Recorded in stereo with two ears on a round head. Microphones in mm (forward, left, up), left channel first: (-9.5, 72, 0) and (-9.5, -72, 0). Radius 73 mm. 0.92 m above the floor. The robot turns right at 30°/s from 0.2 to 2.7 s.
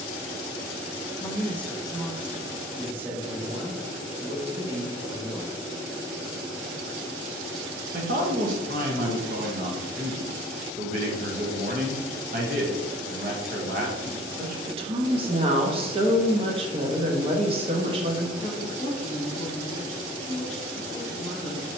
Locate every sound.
1.2 s a woman speaking: 155° left, 0.5 m; by 2.5 s 160° right, 0.5 m
2.8 s a man speaking: 15° right (ahead or behind), 0.8 m
7.9 s a man speaking: 55° right (ahead or behind), 1.0 m
14.7 s a woman speaking: 35° right (ahead or behind), 0.8 m
18.4 s a woman speaking: 40° left (ahead or behind), 1.1 m